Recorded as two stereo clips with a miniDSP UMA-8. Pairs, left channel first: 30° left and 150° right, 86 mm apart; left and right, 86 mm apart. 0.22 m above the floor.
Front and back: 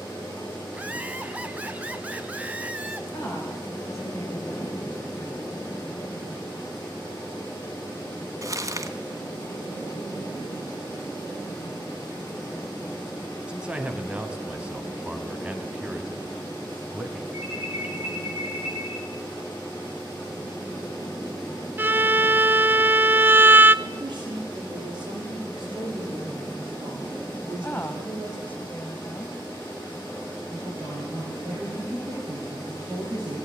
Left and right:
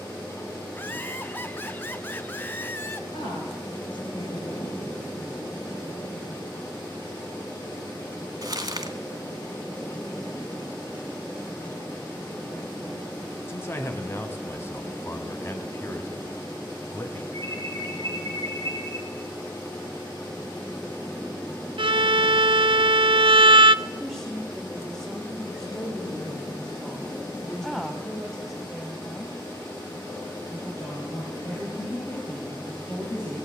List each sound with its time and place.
0.7 s laughter: 145° left, 1.5 m
3.1 s a woman speaking: 80° left, 4.5 m
8.4 s crumpling: 115° right, 1.4 m
13.5 s a man speaking: 135° left, 1.6 m
17.3 s an alarm: 140° left, 4 m
21.8 s a violin: 85° right, 0.5 m
23.9 s a woman speaking: 175° left, 9 m
27.6 s a woman speaking: 5° right, 1.0 m
30.5 s a woman speaking: 150° left, 6.5 m